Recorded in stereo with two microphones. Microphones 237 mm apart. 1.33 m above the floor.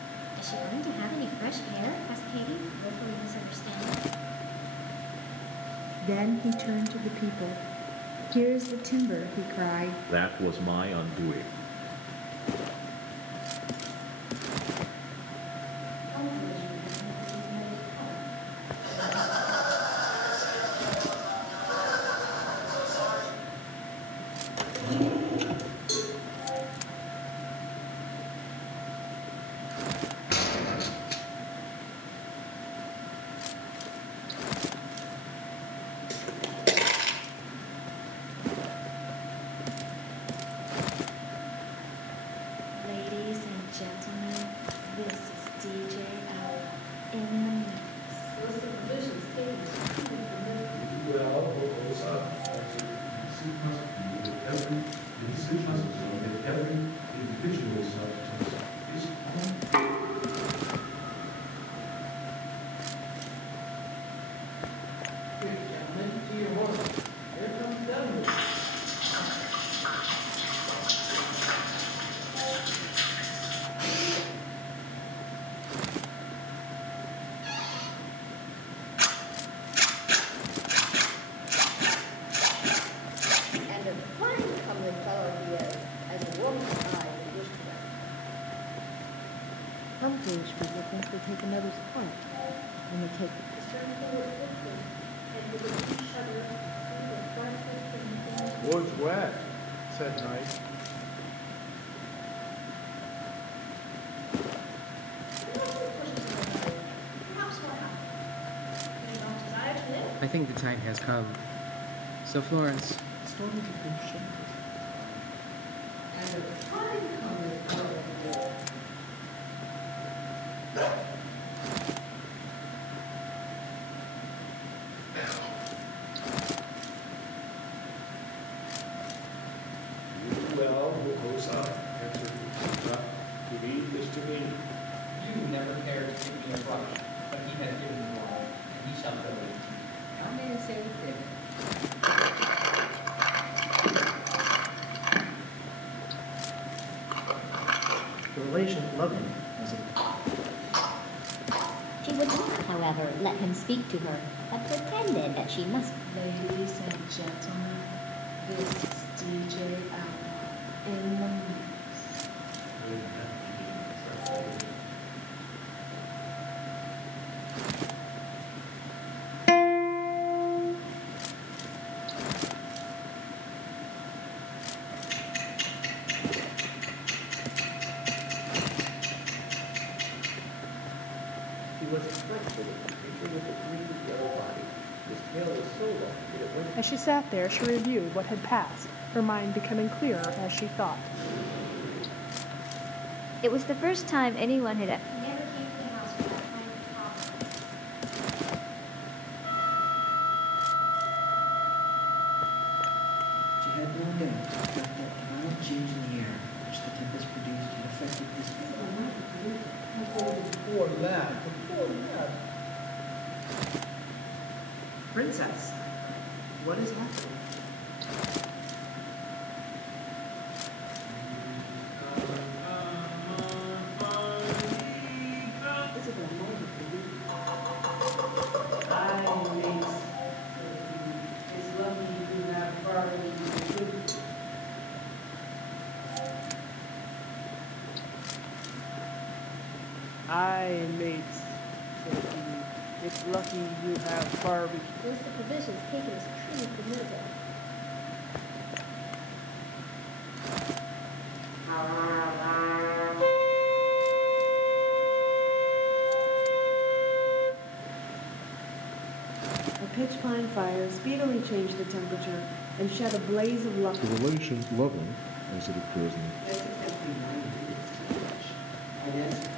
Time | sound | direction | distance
0.4 | a woman speaking | 70° left (ahead or behind) | 1.9 m
6.0 | a woman speaking | 45° right (ahead or behind) | 1.1 m
10.1 | a man speaking | 50° right (ahead or behind) | 0.6 m
16.1 | a woman speaking | 90° left | 6 m
18.8 | laughter | 85° left | 5 m
24.6 | a drawer | 25° right (ahead or behind) | 0.8 m
25.9 | a cowbell | 65° left (ahead or behind) | 5.5 m
30.3 | a gunshot | 45° left (ahead or behind) | 1.2 m
36.1 | a pop | 50° right (ahead or behind) | 1.7 m
42.7 | a woman speaking | 30° right (ahead or behind) | 1.6 m
48.4 | a woman speaking | 90° left | 6 m
50.6 | a man speaking | 60° left (ahead or behind) | 5.5 m
53.1 | a man speaking | 70° left (ahead or behind) | 8 m
55.2 | a man speaking | 60° left (ahead or behind) | 7 m
59.6 | knocking | 40° right (ahead or behind) | 1.3 m
65.4 | a woman speaking | 55° left (ahead or behind) | 5.5 m
68.2 | dripping | 60° left (ahead or behind) | 0.9 m
73.8 | a drill | 75° left (ahead or behind) | 7.5 m
77.4 | a cupboard door | 75° left (ahead or behind) | 9.5 m
79.0 | a zipper | 45° right (ahead or behind) | 2 m
83.7 | a woman speaking | 30° right (ahead or behind) | 2 m
90.0 | a woman speaking | 55° left (ahead or behind) | 0.8 m
93.6 | a woman speaking | 40° left (ahead or behind) | 5 m
98.5 | a man speaking | 10° left (ahead or behind) | 2 m
105.4 | a woman speaking | 45° left (ahead or behind) | 4 m
110.2 | a man speaking | 60° right (ahead or behind) | 0.6 m
113.2 | a man speaking | 35° right (ahead or behind) | 1.5 m
116.1 | a woman speaking | 75° left (ahead or behind) | 7.5 m
117.7 | a microwave | 70° left (ahead or behind) | 10 m
120.7 | a dog barking | 70° left (ahead or behind) | 4 m
125.1 | whispering | 50° left (ahead or behind) | 2.5 m
130.1 | a man speaking | 50° left (ahead or behind) | 3.5 m
135.1 | a man speaking | 25° left (ahead or behind) | 4.5 m
140.1 | a man speaking | 40° right (ahead or behind) | 2 m
142.0 | crumpling | 80° right | 1.4 m
148.4 | a man speaking | 5° left (ahead or behind) | 2 m
150.0 | a running tap | 85° left | 8.5 m
152.0 | a woman speaking | 25° left (ahead or behind) | 1.3 m
156.0 | a woman speaking | 15° right (ahead or behind) | 2 m
162.8 | a man speaking | 85° left | 5 m
169.5 | a guitar | 45° left (ahead or behind) | 1.2 m
175.1 | ticking | 60° left (ahead or behind) | 4.5 m
181.8 | a man speaking | 45° right (ahead or behind) | 1.7 m
186.8 | a woman speaking | 10° left (ahead or behind) | 0.6 m
191.1 | an explosion | 65° left (ahead or behind) | 7.5 m
193.4 | a woman speaking | centre (ahead or behind) | 0.5 m
195.1 | a woman speaking | 75° left (ahead or behind) | 8.5 m
199.4 | a flute | 20° left (ahead or behind) | 1.9 m
203.6 | a man speaking | 35° left (ahead or behind) | 3 m
208.6 | a woman speaking | 75° left (ahead or behind) | 10 m
210.1 | a man speaking | 25° left (ahead or behind) | 4.5 m
215.2 | a man speaking | 80° left | 2 m
221.1 | singing | 75° left (ahead or behind) | 9 m
225.9 | a woman speaking | 30° left (ahead or behind) | 3.5 m
227.3 | tapping | 55° left (ahead or behind) | 3.5 m
228.9 | a woman speaking | 75° left (ahead or behind) | 7 m
234.1 | a cowbell | 80° right | 0.7 m
240.3 | a woman speaking | 10° left (ahead or behind) | 0.7 m
245.0 | a woman speaking | 35° right (ahead or behind) | 1.3 m
251.7 | a trumpet | 75° left (ahead or behind) | 4.5 m
253.2 | a flute | 25° left (ahead or behind) | 0.6 m
259.8 | a woman speaking | 10° right (ahead or behind) | 1.8 m
264.0 | a man speaking | 30° right (ahead or behind) | 0.5 m
266.4 | a woman speaking | 70° left (ahead or behind) | 6 m